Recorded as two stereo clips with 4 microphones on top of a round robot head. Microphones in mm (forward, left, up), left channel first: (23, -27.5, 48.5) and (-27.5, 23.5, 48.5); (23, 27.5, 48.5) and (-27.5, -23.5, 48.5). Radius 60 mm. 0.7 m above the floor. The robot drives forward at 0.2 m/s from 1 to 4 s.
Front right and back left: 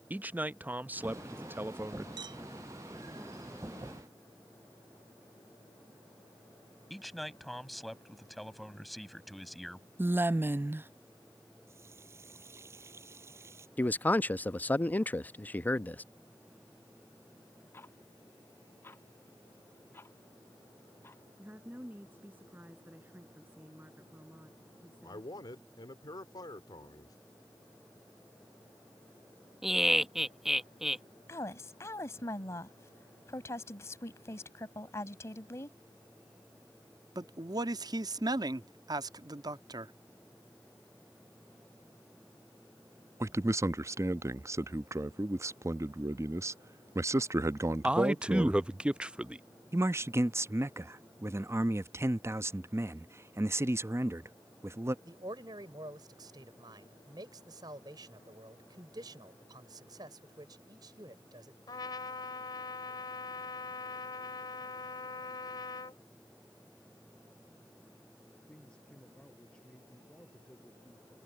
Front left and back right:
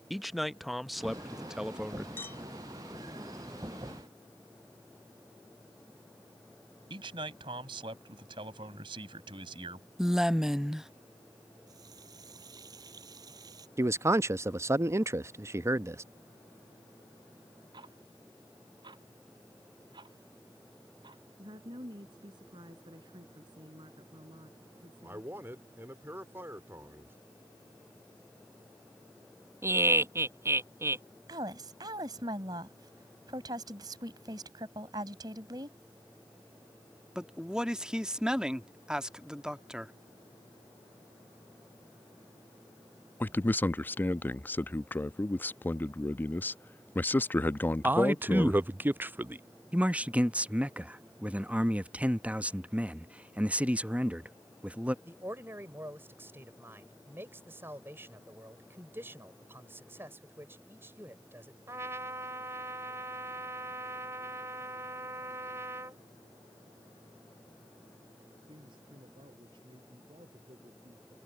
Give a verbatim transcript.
Each night Tom slept with the telephone. Each night Tom slept with the telephone receiver to his ear. Lemon. She was conscious of a sudden interest as she heard this. You have no need to be surprised that I shrink from seeing Margaret Wilmot. I want it and a pair of fire tongs. Alice, Alice, my love, protested the sweet-faced cripple agitatedly. But what is he smelling? Asked the doctor. Quite a misunderstanding, said Hoopdriver with splendid readiness. My sister had gone to I, too, have a gift for thee. He marched against Mecca with an army of ten thousand men, and the city surrendered with look. The ordinary moralistic state of mind makes the salvation of the world conditional upon the success with which each unit does it.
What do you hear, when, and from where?
0.1 s a man speaking: 140° left; by 2.1 s 160° left
2.2 s a clink: 105° left; by 2.4 s 110° left
6.9 s a man speaking: 135° right
10.0 s a woman speaking: 150° left
11.7 s a running tap: 170° right
13.8 s a man speaking: 105° right
17.7 s ticking: 105° right
21.4 s a woman speaking: 160° right
25.0 s a man speaking: 75° right
29.6 s laughter: 145° right
31.3 s a woman speaking: 100° right
37.1 s a man speaking: 145° left
43.2 s a man speaking: 100° left
47.8 s a man speaking: 165° right
49.7 s a man speaking: 160° left
55.0 s a man speaking: 165° left
61.7 s a trumpet: 80° right
68.5 s a man speaking: 125° right